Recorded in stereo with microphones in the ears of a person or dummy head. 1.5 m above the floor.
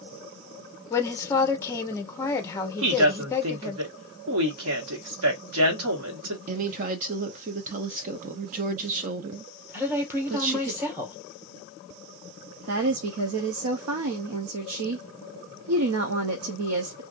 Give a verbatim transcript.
When his father came and inquired how he, he did, he begged think of him. It. We can't expect gentlemen to... Emmy tried to look through the telescope over George's shoulder. How did I bring it on myself? Could... That is because it is so fine, answered she. You do not want it to be as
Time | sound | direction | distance
0.9 | a woman speaking | 15° left (ahead or behind) | 0.6 m
2.8 | a woman speaking | 75° right (ahead or behind) | 1.4 m
6.5 | a woman speaking | 45° right (ahead or behind) | 0.6 m
9.7 | a woman speaking | 10° right (ahead or behind) | 1.3 m
12.7 | a woman speaking | 85° right | 0.6 m